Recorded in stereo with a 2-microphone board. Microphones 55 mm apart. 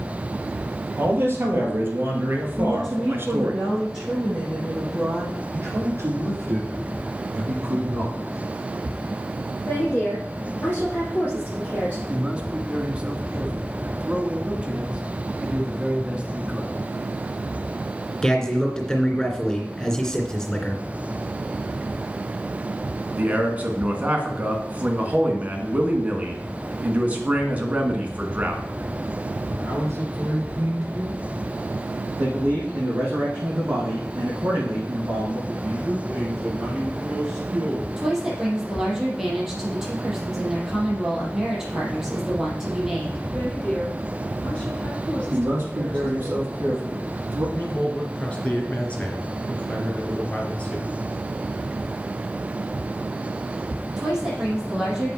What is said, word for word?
All this, however, is wandering afar from my story. Now terminated in a broad. He tried to lift it, but he could not. Betty dear, I shall have horses to the carriage. You must prepare yourself carefully. Throw away no chance and do the very best you could. Gagsby looked at them regretfully as he sipped his liquor. The Arabs of North Africa fling a holy man willy-nilly into a spring as a remedy for drought. How is it very clean? They believe in the resurrection of the body and accordingly involve the choice that brings the larger advantage to the two persons in their common role of marriage partners is the one to be made. Very dear, I shall have horses. You must prepare yourself carefully. Thornton and Holbrook pressed the man's hand and clamored a little violence here. Choice that brings the larger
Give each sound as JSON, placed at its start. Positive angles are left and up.
{"t": 1.0, "sound": "a man speaking", "side_deg": -40, "distance_m": 3.0}
{"t": 2.6, "sound": "a woman speaking", "side_deg": -5, "distance_m": 6.5}
{"t": 5.5, "sound": "a man speaking", "side_deg": -45, "distance_m": 4.5}
{"t": 9.7, "sound": "a woman speaking", "side_deg": 30, "distance_m": 4.5}
{"t": 12.1, "sound": "a man speaking", "side_deg": -20, "distance_m": 1.4}
{"t": 18.2, "sound": "a man speaking", "side_deg": 10, "distance_m": 2.5}
{"t": 23.2, "sound": "a man speaking", "side_deg": -25, "distance_m": 2.0}
{"t": 29.4, "sound": "a man speaking", "side_deg": -45, "distance_m": 3.5}
{"t": 32.2, "sound": "a man speaking", "side_deg": -30, "distance_m": 4.5}
{"t": 35.5, "sound": "a man speaking", "side_deg": -15, "distance_m": 4.5}
{"t": 38.0, "sound": "a woman speaking", "side_deg": -10, "distance_m": 5.0}
{"t": 43.3, "sound": "a woman speaking", "side_deg": 20, "distance_m": 4.5}
{"t": 45.3, "sound": "a man speaking", "side_deg": -35, "distance_m": 4.0}
{"t": 47.5, "sound": "a man speaking", "side_deg": 25, "distance_m": 3.0}
{"t": 54.0, "sound": "a woman speaking", "side_deg": -15, "distance_m": 5.5}